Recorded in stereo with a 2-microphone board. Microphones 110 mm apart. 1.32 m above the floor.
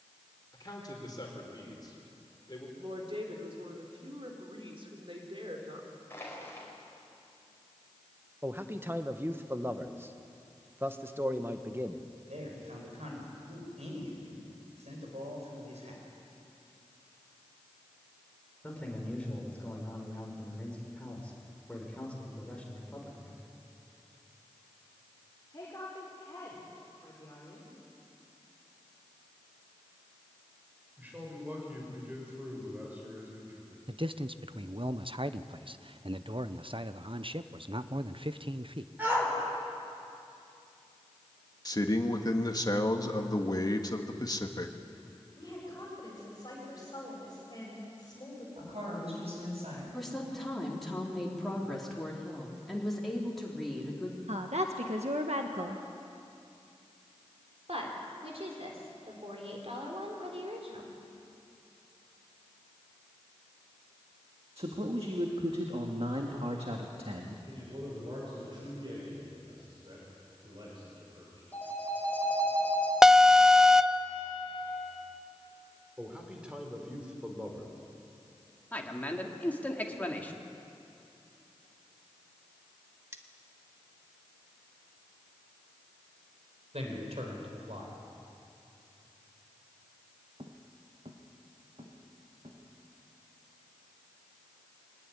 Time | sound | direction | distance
0.5 | a man speaking | 35° left (ahead or behind) | 4.5 m
2.8 | a woman speaking | 55° right (ahead or behind) | 4 m
6.1 | crushing | 20° left (ahead or behind) | 5.5 m
8.4 | a man speaking | 20° right (ahead or behind) | 1.2 m
12.2 | a man speaking | 85° right | 5.5 m
18.6 | a man speaking | 10° left (ahead or behind) | 5 m
25.5 | a woman speaking | 25° left (ahead or behind) | 4.5 m
31.0 | a man speaking | 15° right (ahead or behind) | 6.5 m
33.9 | a man speaking | 50° right (ahead or behind) | 0.7 m
39.0 | a shout | 20° right (ahead or behind) | 5 m
41.6 | a man speaking | 35° left (ahead or behind) | 1.7 m
45.4 | a woman speaking | 35° left (ahead or behind) | 8 m
48.5 | a woman speaking | 70° right (ahead or behind) | 10 m
49.9 | a woman speaking | centre (ahead or behind) | 3 m
54.3 | a woman speaking | 80° right | 1.3 m
57.7 | a woman speaking | 65° right (ahead or behind) | 4.5 m
64.6 | a man speaking | 60° right (ahead or behind) | 1.7 m
67.5 | a man speaking | 45° right (ahead or behind) | 6.5 m
71.5 | a phone ringing | 15° left (ahead or behind) | 5 m
73.0 | an alarm | 5° right (ahead or behind) | 0.6 m
76.0 | a man speaking | 10° right (ahead or behind) | 3.5 m
78.7 | a man speaking | 15° left (ahead or behind) | 2.5 m
83.1 | cutlery clinking | 25° right (ahead or behind) | 1.4 m
86.7 | a man speaking | 70° right (ahead or behind) | 4.5 m
90.4 | footsteps | 60° right (ahead or behind) | 2.5 m